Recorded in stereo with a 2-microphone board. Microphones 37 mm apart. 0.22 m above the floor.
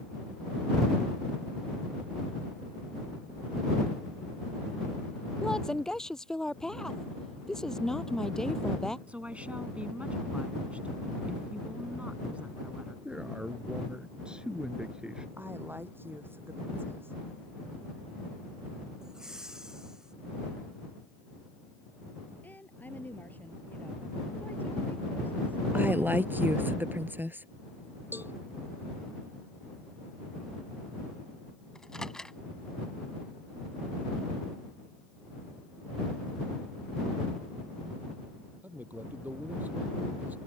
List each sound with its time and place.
5.4 s a woman speaking: 15° left (ahead or behind)
9.1 s a woman speaking: 35° right (ahead or behind)
13.1 s a man speaking: 25° right (ahead or behind)
15.4 s a woman speaking: 80° right
19.0 s laughter: 15° right (ahead or behind)
22.4 s a woman speaking: 55° left (ahead or behind)
25.7 s a woman speaking: 60° right (ahead or behind)
28.1 s a cowbell: 65° right (ahead or behind)
31.8 s a microwave: 20° left (ahead or behind)
38.6 s a man speaking: 50° right (ahead or behind)